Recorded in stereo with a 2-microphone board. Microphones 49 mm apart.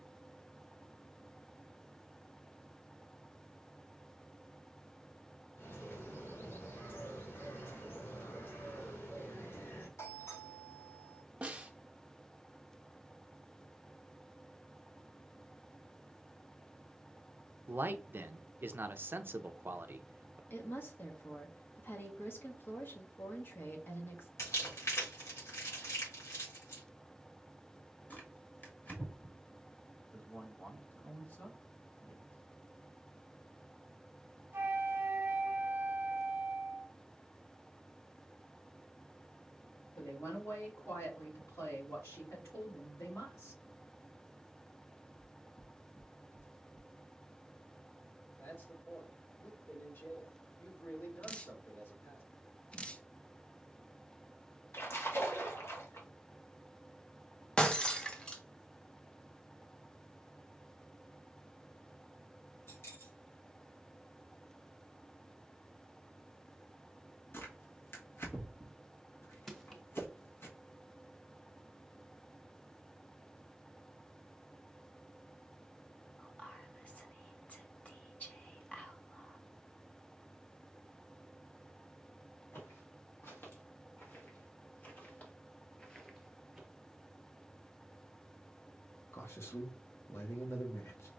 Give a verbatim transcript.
Light, then, is not a sensible quality. It must, therefore, have had a brisk and flourishing foreign trade and an ex... Does one want only so? So they went away quietly to play what she had told them they must. That's the point. You've been in jail. You've really done something as a pastor. Cautiously lighting another match.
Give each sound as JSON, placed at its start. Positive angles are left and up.
{"t": 5.6, "sound": "a bird", "side_deg": 50, "distance_m": 3.0}
{"t": 10.0, "sound": "a doorbell", "side_deg": 70, "distance_m": 2.5}
{"t": 11.4, "sound": "a snare drum", "side_deg": -25, "distance_m": 0.8}
{"t": 17.7, "sound": "a man speaking", "side_deg": -50, "distance_m": 0.5}
{"t": 20.5, "sound": "a woman speaking", "side_deg": 50, "distance_m": 1.4}
{"t": 24.4, "sound": "crumpling", "side_deg": 85, "distance_m": 3.0}
{"t": 28.1, "sound": "tearing paper", "side_deg": 40, "distance_m": 1.7}
{"t": 30.1, "sound": "a man speaking", "side_deg": 35, "distance_m": 2.0}
{"t": 34.5, "sound": "a flute", "side_deg": -50, "distance_m": 1.1}
{"t": 40.0, "sound": "a woman speaking", "side_deg": 75, "distance_m": 3.0}
{"t": 45.2, "sound": "footsteps", "side_deg": 50, "distance_m": 1.9}
{"t": 48.4, "sound": "a man speaking", "side_deg": 45, "distance_m": 2.0}
{"t": 51.2, "sound": "dripping", "side_deg": 25, "distance_m": 0.5}
{"t": 54.7, "sound": "a splash", "side_deg": 55, "distance_m": 1.4}
{"t": 57.6, "sound": "breaking glass", "side_deg": 15, "distance_m": 0.9}
{"t": 62.7, "sound": "keys jangling", "side_deg": 65, "distance_m": 2.5}
{"t": 67.3, "sound": "tearing paper", "side_deg": 50, "distance_m": 1.4}
{"t": 69.5, "sound": "crushing", "side_deg": 10, "distance_m": 1.1}
{"t": 76.2, "sound": "whispering", "side_deg": 30, "distance_m": 1.7}
{"t": 82.5, "sound": "footsteps", "side_deg": 55, "distance_m": 2.5}
{"t": 89.1, "sound": "a man speaking", "side_deg": 65, "distance_m": 1.2}